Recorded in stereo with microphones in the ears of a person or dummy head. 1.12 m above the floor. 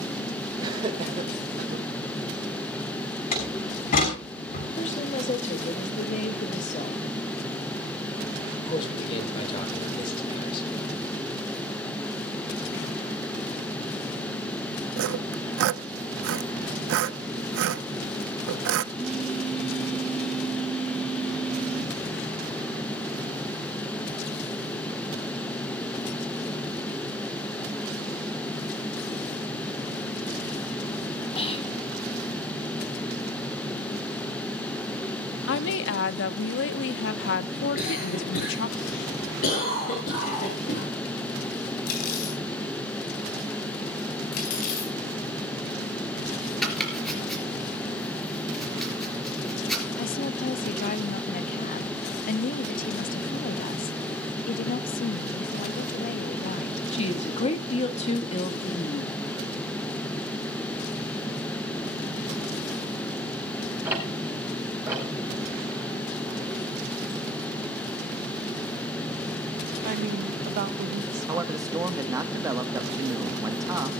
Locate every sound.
0.6 s laughter: 25° right (ahead or behind), 3.5 m; by 1.9 s 50° right (ahead or behind), 4.5 m
3.3 s a door slam: 50° left (ahead or behind), 5.5 m
4.8 s a woman speaking: 40° left (ahead or behind), 2 m
8.7 s a man speaking: 25° left (ahead or behind), 3 m
15.0 s sawing: 75° right (ahead or behind), 0.6 m
18.9 s a phone buzzing: centre (ahead or behind), 2.5 m
31.4 s whispering: 35° left (ahead or behind), 2.5 m
35.5 s a woman speaking: 60° left (ahead or behind), 0.8 m
37.8 s a cough: 45° left (ahead or behind), 5.5 m
41.9 s cutlery clinking: 50° left (ahead or behind), 6 m
46.6 s chopping: centre (ahead or behind), 4 m
50.0 s a woman speaking: 45° left (ahead or behind), 0.6 m
56.9 s a woman speaking: 35° left (ahead or behind), 1.4 m
63.9 s ticking: 5° right (ahead or behind), 5 m
69.8 s a woman speaking: 45° right (ahead or behind), 0.8 m
71.3 s a man speaking: 10° right (ahead or behind), 1.1 m